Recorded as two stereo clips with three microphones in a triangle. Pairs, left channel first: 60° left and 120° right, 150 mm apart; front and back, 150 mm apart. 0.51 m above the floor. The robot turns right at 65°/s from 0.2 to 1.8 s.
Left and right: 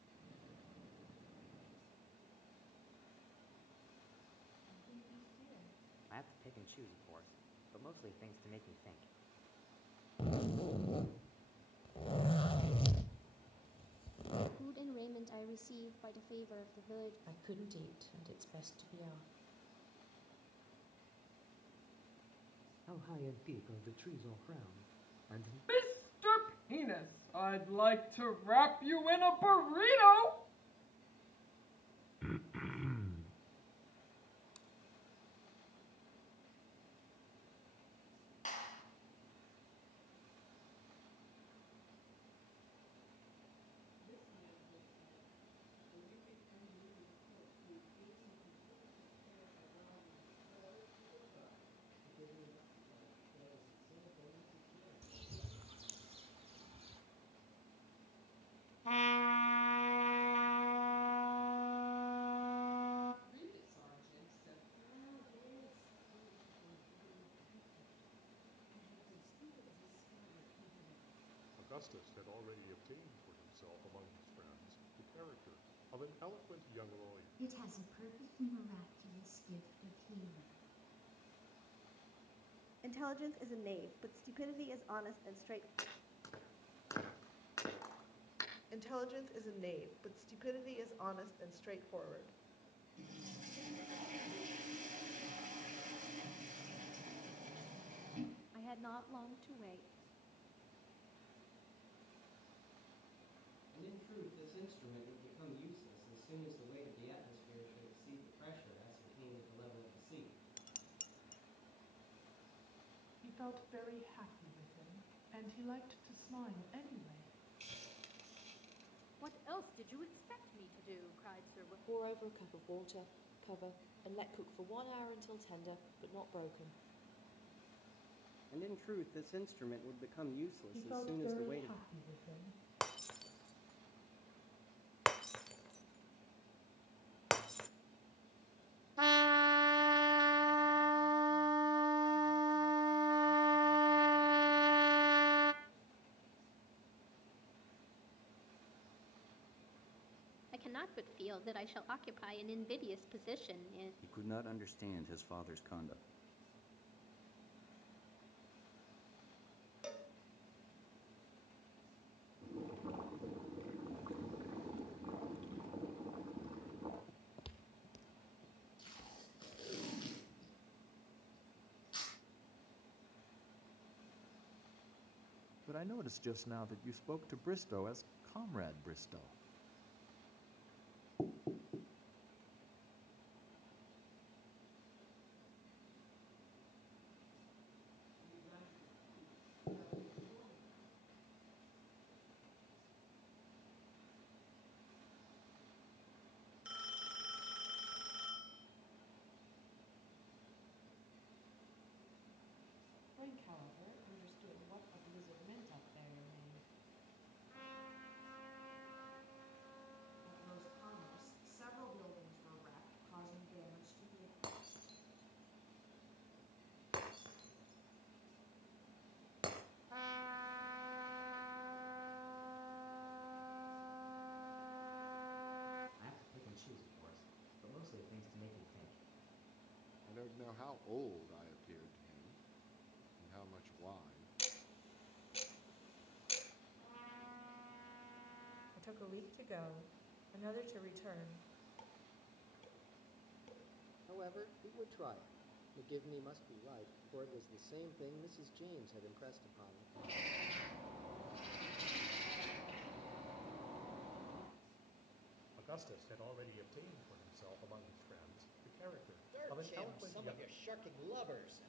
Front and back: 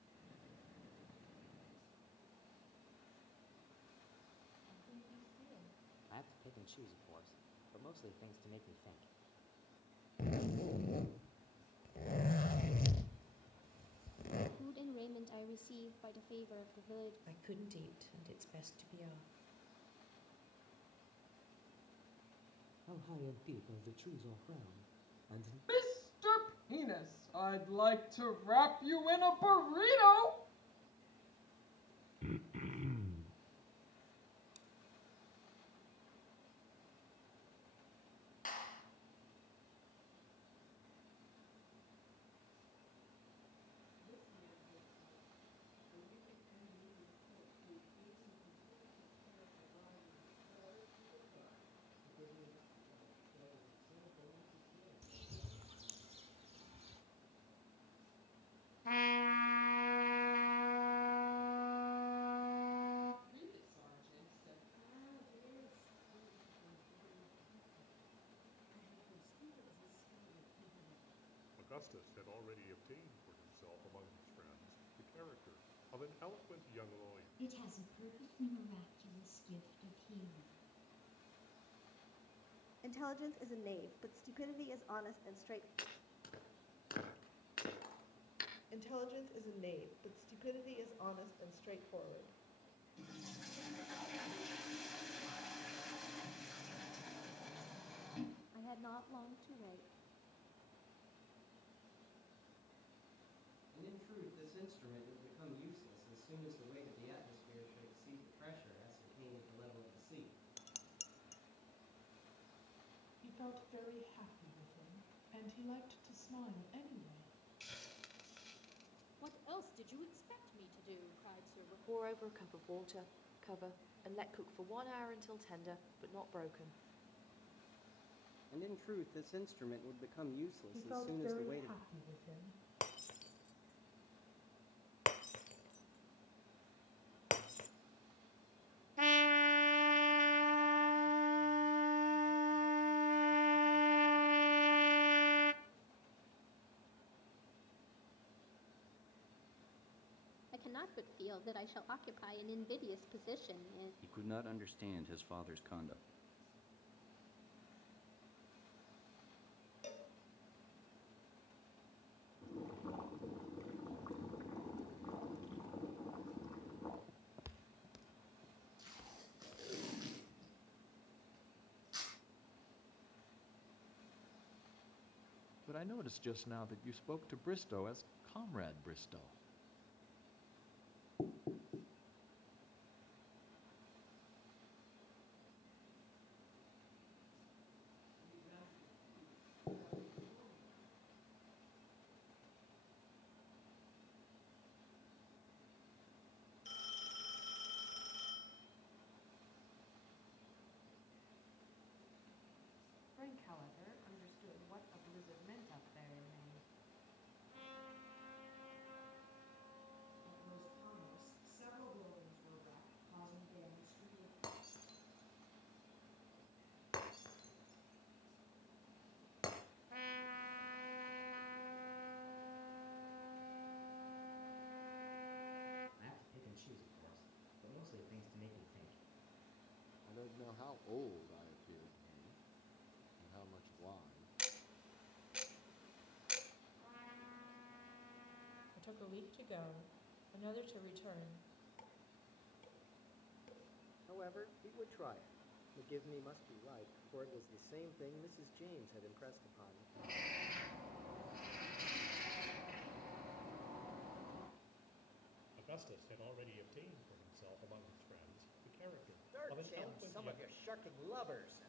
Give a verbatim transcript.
I have to pick and choose, of course, but mostly things to make me think. Food and raiment I receive by the favor of the village. I couldn't eat, and it's best to be off. How high and big are the trees all round? And Mister Penis, I'd like to wrap you in a burrito! Augustus had already obtained for himself among his friends the character of an eloquent young lawyer. It has a perfectly miraculous gift of healing. Intelligence is a knave, but stupidity is honest and straight. Intelligence is a knave, but stupidity is honest and straightforward. I had not long to wait. And in truth, this instrument would become useless as soon as the weight of the atmosphere should exceed the pressure ascertained at the level of the sea. He felt very happy with him, and he liked to smile anyway. What else did you expect me to do? Cried Sir Wilfrid. Pour over a cup of water, cover, and let cook for one hour until tender, but not broken. And in truth, this instrument would become useless he as soon as the weight of... He felt very happy with him. I cannot but feel that I shall occupy an invidious position in... He could not understand his father's conduct. But I noticed just now that you spoke to Bristow as Comrade Bristow. Frank, however, understood what a blizzard meant up there in Maine. At Los Panos, several buildings were wrecked, causing damage to vehicles. I have to pick and choose, of course, but mostly things to make me think. I don't know how old I appeared to him, and how much wine. It took a week to go, another to return. However, he would try it. McGivney must be right, for it was the same thing Missus James had impressed upon him. Augustus had already obtained for himself among his friends the character Dirt of an eloquent some young... of your sharking lubbers, and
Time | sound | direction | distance
4.7 | a woman speaking | 85° left | 2.5 m
6.1 | a man speaking | 5° right | 1.3 m
10.2 | a zipper | 10° left | 1.5 m
14.6 | a woman speaking | 20° left | 1.0 m
17.3 | a woman speaking | straight behind | 2.0 m
22.9 | a man speaking | 165° left | 1.4 m
25.7 | a shout | straight ahead | 0.7 m
32.2 | throat clearing | 150° left | 0.8 m
34.5 | chewing | 145° left | 1.3 m
38.5 | a clap | 25° left | 4 m
44.0 | a woman speaking | 50° left | 6 m
50.5 | a man speaking | 165° right | 7 m
55.0 | a bird | 155° right | 1.7 m
58.9 | a trumpet | 20° left | 1.8 m
63.2 | a woman speaking | 125° left | 9.5 m
64.7 | a woman speaking | 25° left | 7.5 m
71.6 | a man speaking | 65° right | 1.7 m
77.4 | a woman speaking | 50° right | 5 m
82.8 | a woman speaking | 55° right | 1.3 m
85.8 | chopping | 10° right | 3.5 m
88.7 | a woman speaking | 30° right | 2 m
93.0 | a toilet flushing | 90° right | 3.5 m
98.5 | a woman speaking | 25° right | 1.1 m
103.7 | a man speaking | 115° left | 6.5 m
110.6 | dishes clattering | 40° left | 0.9 m
113.2 | a woman speaking | 40° right | 4 m
117.6 | a hiss | 90° right | 1.7 m
119.2 | a woman speaking | 15° right | 1.7 m
121.9 | a woman speaking | 100° left | 1.3 m
128.5 | a man speaking | 25° left | 0.9 m
130.7 | a woman speaking | 110° left | 2.5 m
132.8 | breaking glass | 25° right | 0.6 m
139.0 | a trumpet | 175° right | 0.8 m
150.5 | a woman speaking | 35° right | 1.0 m
154.0 | a man speaking | 110° left | 0.7 m
159.8 | a cowbell | 35° right | 1.8 m
162.4 | boiling | 65° right | 8 m
167.1 | footsteps | 125° left | 1.0 m
168.8 | tape being pulled | 115° left | 7.5 m
175.7 | a man speaking | 70° right | 0.7 m
181.2 | knocking | 10° right | 0.7 m
188.2 | a woman speaking | straight behind | 5.5 m
189.7 | knocking | 60° left | 2.0 m
196.7 | a phone ringing | 40° right | 5.5 m
203.2 | a woman speaking | 75° right | 4 m
207.5 | a trumpet | 135° left | 8.5 m
210.2 | a woman speaking | 155° left | 4.5 m
214.4 | breaking glass | 60° right | 3 m
219.9 | a trumpet | 175° left | 0.9 m
226.0 | a man speaking | 175° left | 7 m
230.1 | a man speaking | 25° right | 1.0 m
234.4 | ticking | 100° left | 1.8 m
236.8 | a trumpet | 105° left | 6.5 m
238.8 | a woman speaking | 50° right | 2.5 m
241.8 | dishes clattering | 25° left | 3 m
244.1 | a man speaking | 70° right | 1.2 m
249.9 | a bird | 170° right | 9.5 m
255.6 | a man speaking | straight behind | 2.5 m
259.3 | a man speaking | 105° right | 2 m